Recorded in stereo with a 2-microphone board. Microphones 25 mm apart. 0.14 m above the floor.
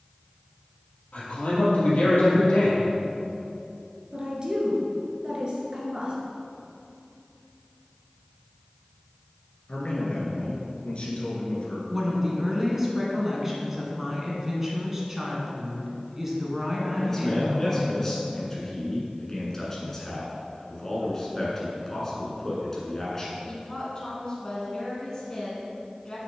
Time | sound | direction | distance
1.1 | a man speaking | 60° left (ahead or behind) | 2.0 m
4.1 | a woman speaking | 35° right (ahead or behind) | 1.7 m
9.7 | a man speaking | 50° left (ahead or behind) | 1.7 m
11.9 | a woman speaking | 15° right (ahead or behind) | 1.2 m
17.0 | a man speaking | 15° left (ahead or behind) | 1.9 m
23.5 | a woman speaking | 25° left (ahead or behind) | 1.3 m